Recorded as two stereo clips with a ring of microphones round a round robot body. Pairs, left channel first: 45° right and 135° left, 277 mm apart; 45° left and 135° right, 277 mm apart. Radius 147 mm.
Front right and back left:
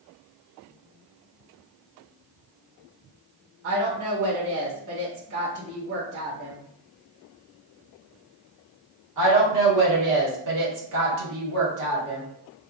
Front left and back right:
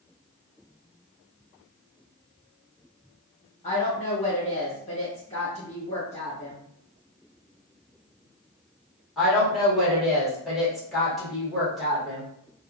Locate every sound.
3.6 s a woman speaking: 110° left, 1.3 m
9.2 s a woman speaking: 135° left, 1.5 m